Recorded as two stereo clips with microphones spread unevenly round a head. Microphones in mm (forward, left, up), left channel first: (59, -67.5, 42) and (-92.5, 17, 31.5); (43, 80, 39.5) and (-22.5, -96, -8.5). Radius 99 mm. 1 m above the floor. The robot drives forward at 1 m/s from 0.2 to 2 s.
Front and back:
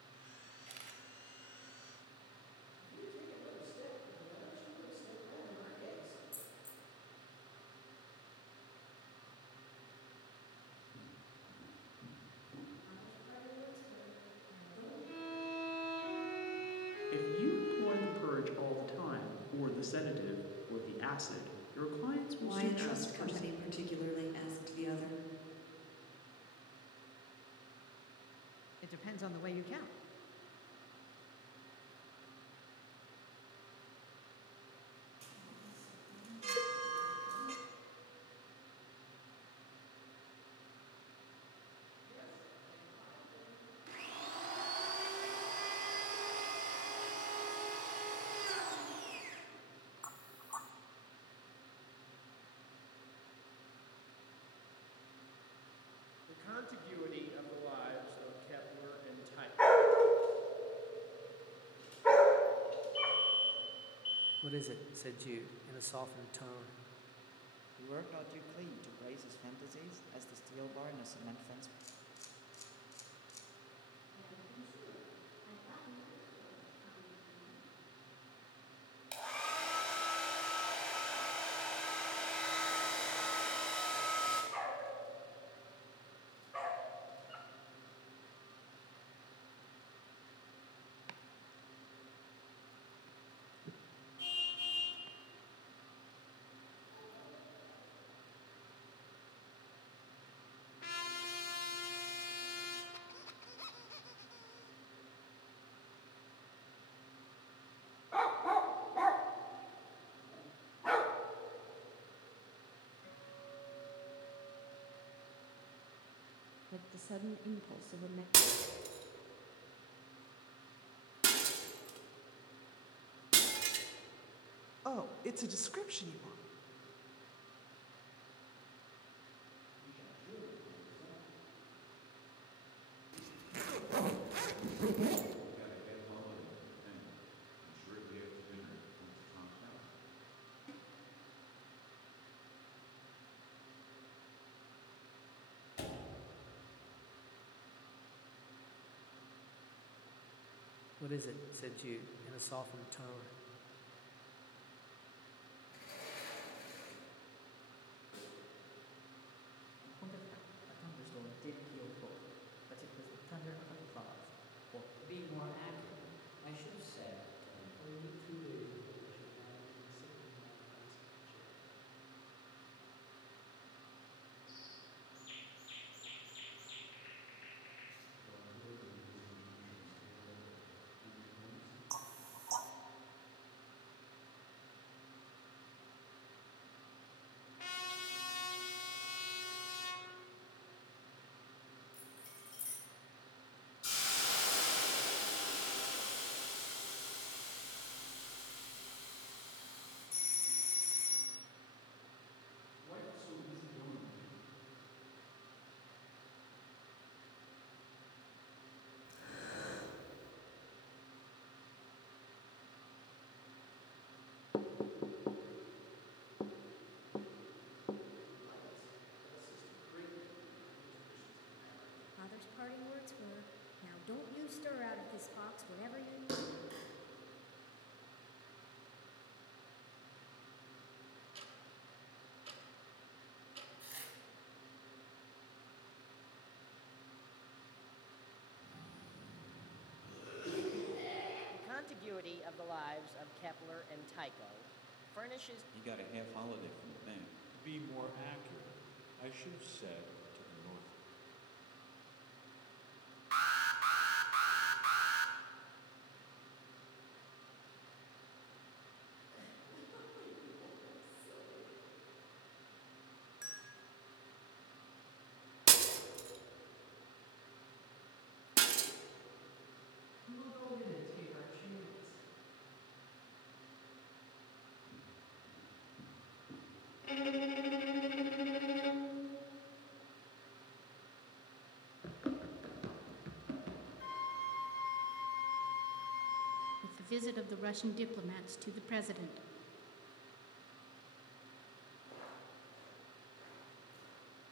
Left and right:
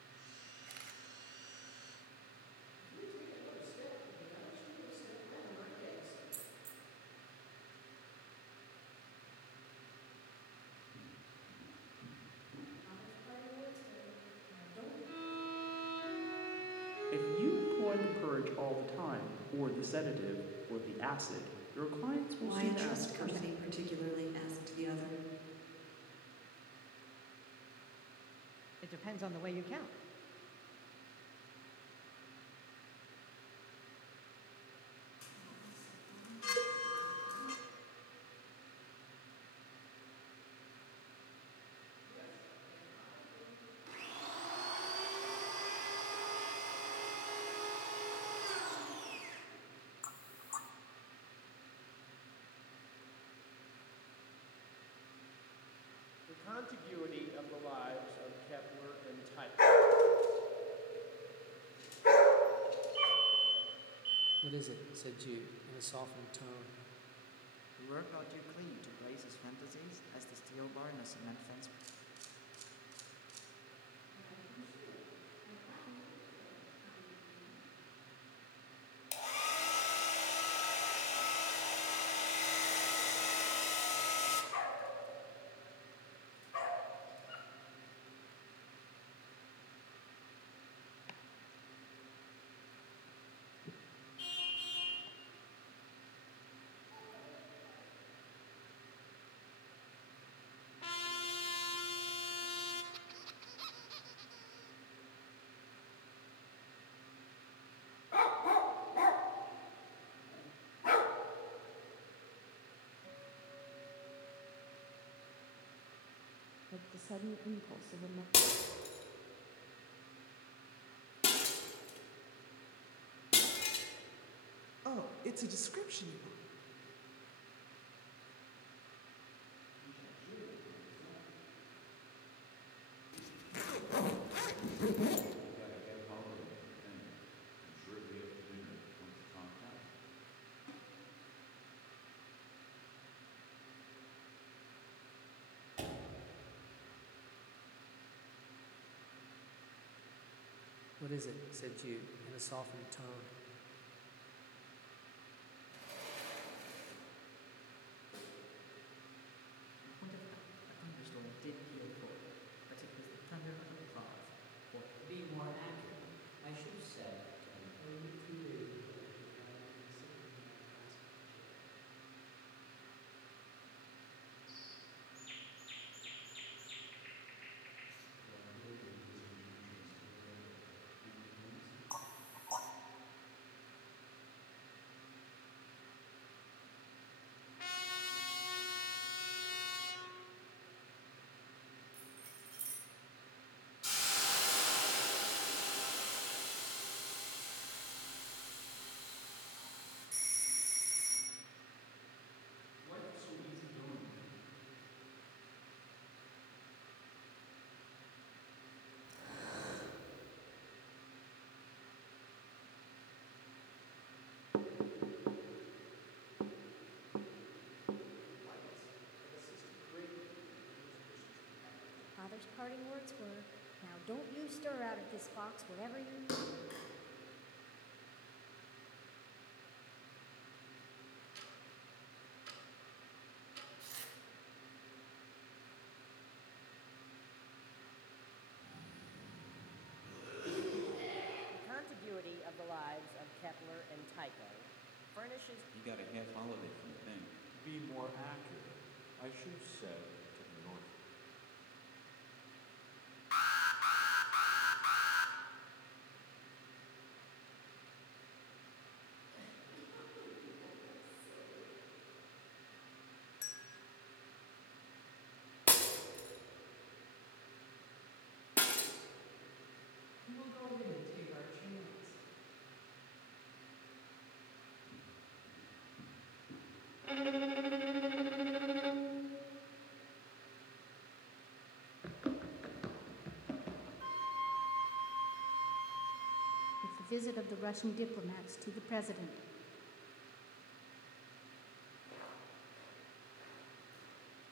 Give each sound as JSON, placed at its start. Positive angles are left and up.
{"t": 0.7, "sound": "a camera shutter", "azimuth_deg": -160, "distance_m": 1.3}
{"t": 2.8, "sound": "a man speaking", "azimuth_deg": 40, "distance_m": 5.5}
{"t": 6.3, "sound": "a dropped coin", "azimuth_deg": -105, "distance_m": 1.8}
{"t": 10.8, "sound": "footsteps", "azimuth_deg": -90, "distance_m": 5.0}
{"t": 12.8, "sound": "a woman speaking", "azimuth_deg": -15, "distance_m": 5.0}
{"t": 15.0, "sound": "a violin", "azimuth_deg": -115, "distance_m": 5.5}
{"t": 17.1, "sound": "a woman speaking", "azimuth_deg": -30, "distance_m": 1.5}
{"t": 22.4, "sound": "a woman speaking", "azimuth_deg": -70, "distance_m": 2.5}
{"t": 28.8, "sound": "a woman speaking", "azimuth_deg": -30, "distance_m": 0.6}
{"t": 35.2, "sound": "a chime", "azimuth_deg": 95, "distance_m": 1.4}
{"t": 36.6, "sound": "a cowbell", "azimuth_deg": -80, "distance_m": 0.6}
{"t": 42.0, "sound": "a woman speaking", "azimuth_deg": -150, "distance_m": 6.0}
{"t": 43.9, "sound": "a blender", "azimuth_deg": -165, "distance_m": 1.8}
{"t": 50.0, "sound": "knocking", "azimuth_deg": 55, "distance_m": 0.6}
{"t": 56.3, "sound": "a man speaking", "azimuth_deg": 160, "distance_m": 1.6}
{"t": 59.6, "sound": "a dog barking", "azimuth_deg": 50, "distance_m": 1.0}
{"t": 63.0, "sound": "a fire alarm", "azimuth_deg": -80, "distance_m": 3.5}
{"t": 64.4, "sound": "a man speaking", "azimuth_deg": -140, "distance_m": 0.7}
{"t": 67.8, "sound": "a man speaking", "azimuth_deg": 105, "distance_m": 0.7}
{"t": 71.8, "sound": "a camera shutter", "azimuth_deg": -100, "distance_m": 1.8}
{"t": 74.1, "sound": "a woman speaking", "azimuth_deg": -140, "distance_m": 4.5}
{"t": 79.1, "sound": "a hair dryer", "azimuth_deg": 50, "distance_m": 1.1}
{"t": 84.5, "sound": "a dog barking", "azimuth_deg": 60, "distance_m": 1.2}
{"t": 91.1, "sound": "chopping", "azimuth_deg": 130, "distance_m": 0.5}
{"t": 94.2, "sound": "a car horn", "azimuth_deg": 75, "distance_m": 4.0}
{"t": 96.9, "sound": "a child speaking", "azimuth_deg": -40, "distance_m": 3.5}
{"t": 100.8, "sound": "a trumpet", "azimuth_deg": 15, "distance_m": 1.3}
{"t": 102.9, "sound": "a squeak", "azimuth_deg": -105, "distance_m": 0.6}
{"t": 108.1, "sound": "a dog barking", "azimuth_deg": 55, "distance_m": 0.7}
{"t": 113.0, "sound": "a guitar", "azimuth_deg": -50, "distance_m": 1.7}
{"t": 116.7, "sound": "a woman speaking", "azimuth_deg": -175, "distance_m": 0.6}
{"t": 118.3, "sound": "breaking glass", "azimuth_deg": 130, "distance_m": 1.5}
{"t": 124.8, "sound": "a woman speaking", "azimuth_deg": -125, "distance_m": 0.8}
{"t": 129.8, "sound": "a man speaking", "azimuth_deg": 60, "distance_m": 3.5}
{"t": 133.1, "sound": "a zipper", "azimuth_deg": 115, "distance_m": 0.5}
{"t": 135.4, "sound": "a man speaking", "azimuth_deg": 155, "distance_m": 1.8}
{"t": 140.7, "sound": "a snare drum", "azimuth_deg": 60, "distance_m": 2.0}
{"t": 145.8, "sound": "a door slam", "azimuth_deg": -60, "distance_m": 1.8}
{"t": 151.0, "sound": "a man speaking", "azimuth_deg": -105, "distance_m": 0.7}
{"t": 155.7, "sound": "a sliding door", "azimuth_deg": -60, "distance_m": 2.5}
{"t": 158.1, "sound": "a snare drum", "azimuth_deg": -5, "distance_m": 4.5}
{"t": 159.8, "sound": "a man speaking", "azimuth_deg": 50, "distance_m": 1.6}
{"t": 165.0, "sound": "a man speaking", "azimuth_deg": -70, "distance_m": 2.5}
{"t": 167.8, "sound": "a man speaking", "azimuth_deg": -85, "distance_m": 3.0}
{"t": 174.5, "sound": "a bird", "azimuth_deg": -15, "distance_m": 4.0}
{"t": 178.2, "sound": "a man speaking", "azimuth_deg": 50, "distance_m": 4.5}
{"t": 181.9, "sound": "knocking", "azimuth_deg": 150, "distance_m": 0.8}
{"t": 187.6, "sound": "a trumpet", "azimuth_deg": 20, "distance_m": 1.2}
{"t": 191.9, "sound": "keys jangling", "azimuth_deg": -70, "distance_m": 4.0}
{"t": 193.8, "sound": "a hiss", "azimuth_deg": -20, "distance_m": 6.0}
{"t": 200.1, "sound": "a doorbell", "azimuth_deg": -45, "distance_m": 0.6}
{"t": 202.8, "sound": "a man speaking", "azimuth_deg": 40, "distance_m": 3.0}
{"t": 209.1, "sound": "breathing", "azimuth_deg": -40, "distance_m": 2.0}
{"t": 214.5, "sound": "knocking", "azimuth_deg": -95, "distance_m": 0.6}
{"t": 218.3, "sound": "a man speaking", "azimuth_deg": -5, "distance_m": 3.5}
{"t": 222.2, "sound": "a woman speaking", "azimuth_deg": -25, "distance_m": 1.0}
{"t": 226.3, "sound": "a thud", "azimuth_deg": 90, "distance_m": 3.5}
{"t": 231.3, "sound": "ticking", "azimuth_deg": -150, "distance_m": 1.5}
{"t": 233.8, "sound": "tearing paper", "azimuth_deg": -130, "distance_m": 2.5}
{"t": 238.6, "sound": "a cough", "azimuth_deg": -65, "distance_m": 4.5}
{"t": 241.5, "sound": "a man speaking", "azimuth_deg": -135, "distance_m": 0.6}
{"t": 245.7, "sound": "a man speaking", "azimuth_deg": -160, "distance_m": 1.1}
{"t": 247.5, "sound": "a man speaking", "azimuth_deg": 180, "distance_m": 1.2}
{"t": 253.3, "sound": "an alarm", "azimuth_deg": 115, "distance_m": 1.1}
{"t": 259.3, "sound": "a giggle", "azimuth_deg": -105, "distance_m": 5.0}
{"t": 263.4, "sound": "a bell", "azimuth_deg": 65, "distance_m": 1.0}
{"t": 265.7, "sound": "breaking glass", "azimuth_deg": 150, "distance_m": 1.0}
{"t": 270.2, "sound": "a woman speaking", "azimuth_deg": -5, "distance_m": 4.5}
{"t": 274.8, "sound": "footsteps", "azimuth_deg": 30, "distance_m": 3.0}
{"t": 277.0, "sound": "a violin", "azimuth_deg": -45, "distance_m": 0.9}
{"t": 282.0, "sound": "running footsteps", "azimuth_deg": 0, "distance_m": 1.0}
{"t": 284.0, "sound": "a flute", "azimuth_deg": -50, "distance_m": 3.0}
{"t": 286.8, "sound": "a woman speaking", "azimuth_deg": 150, "distance_m": 0.7}
{"t": 292.1, "sound": "footsteps", "azimuth_deg": 30, "distance_m": 4.5}